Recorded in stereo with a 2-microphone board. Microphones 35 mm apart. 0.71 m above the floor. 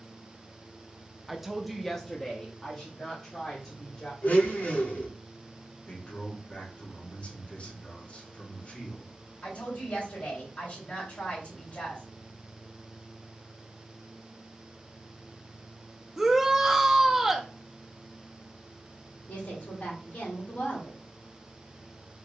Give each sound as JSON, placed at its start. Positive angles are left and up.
{"t": 1.3, "sound": "a woman speaking", "side_deg": -10, "distance_m": 0.6}
{"t": 4.2, "sound": "a blender", "side_deg": 55, "distance_m": 1.6}
{"t": 5.9, "sound": "a man speaking", "side_deg": 35, "distance_m": 1.5}
{"t": 9.4, "sound": "a woman speaking", "side_deg": 40, "distance_m": 2.5}
{"t": 16.2, "sound": "a shout", "side_deg": -15, "distance_m": 0.6}
{"t": 19.3, "sound": "a woman speaking", "side_deg": 55, "distance_m": 2.5}